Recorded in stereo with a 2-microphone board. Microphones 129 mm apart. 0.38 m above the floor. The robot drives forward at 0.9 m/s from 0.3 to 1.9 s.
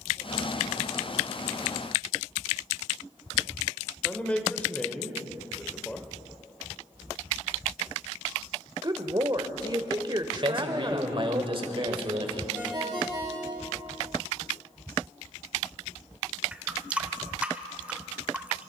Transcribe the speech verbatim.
Trying to make this name. Good lord, do you think you're trapped? Fancy reading of my own disappearance relation.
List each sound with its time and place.
4.0 s a man speaking: 10° left (ahead or behind), 1.1 m
8.8 s a woman speaking: 35° right (ahead or behind), 1.0 m
10.4 s a man speaking: 45° right (ahead or behind), 1.6 m
12.5 s a ringtone: 30° right (ahead or behind), 6 m
16.5 s a running tap: 10° right (ahead or behind), 0.8 m